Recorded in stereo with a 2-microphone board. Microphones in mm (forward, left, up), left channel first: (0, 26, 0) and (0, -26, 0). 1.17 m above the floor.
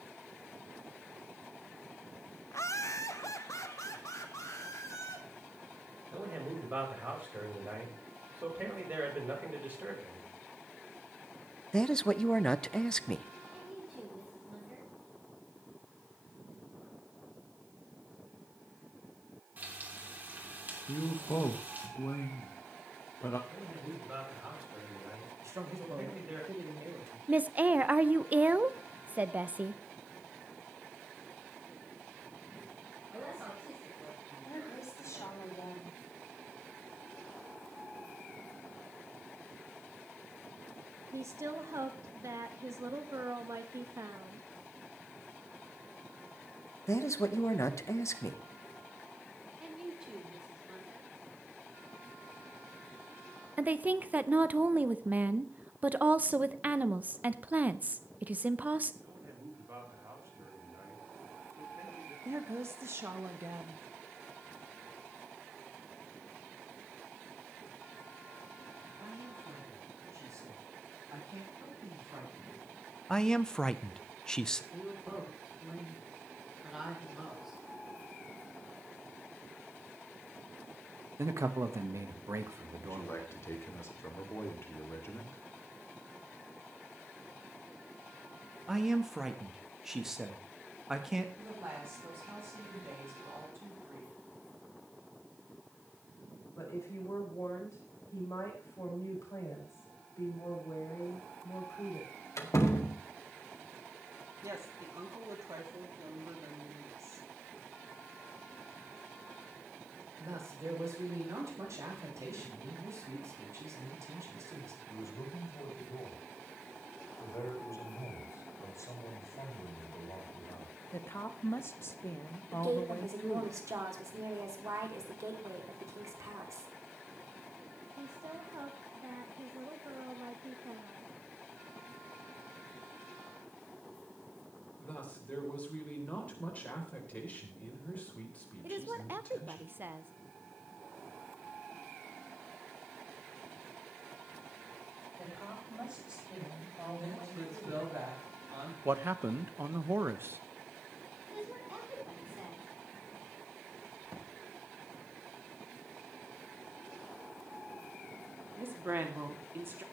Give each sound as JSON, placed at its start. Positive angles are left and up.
{"t": 2.5, "sound": "laughter", "side_deg": 60, "distance_m": 0.5}
{"t": 6.1, "sound": "a man speaking", "side_deg": -35, "distance_m": 5.0}
{"t": 11.7, "sound": "a man speaking", "side_deg": 15, "distance_m": 0.5}
{"t": 13.5, "sound": "a woman speaking", "side_deg": -10, "distance_m": 3.5}
{"t": 19.6, "sound": "frying", "side_deg": -35, "distance_m": 3.0}
{"t": 20.9, "sound": "a woman speaking", "side_deg": 55, "distance_m": 1.3}
{"t": 23.5, "sound": "a man speaking", "side_deg": -30, "distance_m": 8.0}
{"t": 25.4, "sound": "a man speaking", "side_deg": -70, "distance_m": 2.5}
{"t": 27.3, "sound": "a woman speaking", "side_deg": -30, "distance_m": 0.6}
{"t": 33.1, "sound": "a woman speaking", "side_deg": -20, "distance_m": 5.0}
{"t": 34.5, "sound": "a woman speaking", "side_deg": 70, "distance_m": 6.5}
{"t": 41.1, "sound": "a woman speaking", "side_deg": -65, "distance_m": 1.7}
{"t": 46.9, "sound": "a man speaking", "side_deg": 65, "distance_m": 1.1}
{"t": 49.6, "sound": "a woman speaking", "side_deg": -15, "distance_m": 3.0}
{"t": 53.6, "sound": "a woman speaking", "side_deg": -30, "distance_m": 0.8}
{"t": 59.0, "sound": "a man speaking", "side_deg": -65, "distance_m": 3.5}
{"t": 62.2, "sound": "a woman speaking", "side_deg": -55, "distance_m": 1.7}
{"t": 69.0, "sound": "a man speaking", "side_deg": -80, "distance_m": 8.0}
{"t": 73.1, "sound": "a man speaking", "side_deg": 10, "distance_m": 0.7}
{"t": 74.7, "sound": "a woman speaking", "side_deg": -10, "distance_m": 3.5}
{"t": 81.2, "sound": "a man speaking", "side_deg": -65, "distance_m": 1.4}
{"t": 82.8, "sound": "a man speaking", "side_deg": 55, "distance_m": 2.5}
{"t": 88.7, "sound": "a man speaking", "side_deg": -10, "distance_m": 1.2}
{"t": 91.4, "sound": "a woman speaking", "side_deg": -50, "distance_m": 9.0}
{"t": 96.6, "sound": "a woman speaking", "side_deg": 65, "distance_m": 6.0}
{"t": 102.4, "sound": "a door slam", "side_deg": 65, "distance_m": 1.9}
{"t": 104.4, "sound": "a woman speaking", "side_deg": -75, "distance_m": 3.0}
{"t": 110.2, "sound": "a man speaking", "side_deg": -70, "distance_m": 6.5}
{"t": 114.9, "sound": "a man speaking", "side_deg": 75, "distance_m": 7.0}
{"t": 120.9, "sound": "a woman speaking", "side_deg": 50, "distance_m": 1.1}
{"t": 122.5, "sound": "a woman speaking", "side_deg": -70, "distance_m": 3.0}
{"t": 128.0, "sound": "a woman speaking", "side_deg": -55, "distance_m": 1.4}
{"t": 134.8, "sound": "a man speaking", "side_deg": 30, "distance_m": 3.5}
{"t": 138.6, "sound": "a woman speaking", "side_deg": -40, "distance_m": 0.8}
{"t": 145.2, "sound": "a woman speaking", "side_deg": -20, "distance_m": 6.5}
{"t": 147.0, "sound": "a man speaking", "side_deg": -80, "distance_m": 10.0}
{"t": 148.8, "sound": "a man speaking", "side_deg": -50, "distance_m": 0.8}
{"t": 151.3, "sound": "a woman speaking", "side_deg": -35, "distance_m": 7.5}
{"t": 153.8, "sound": "a crack", "side_deg": -75, "distance_m": 4.0}
{"t": 158.6, "sound": "a woman speaking", "side_deg": -45, "distance_m": 2.5}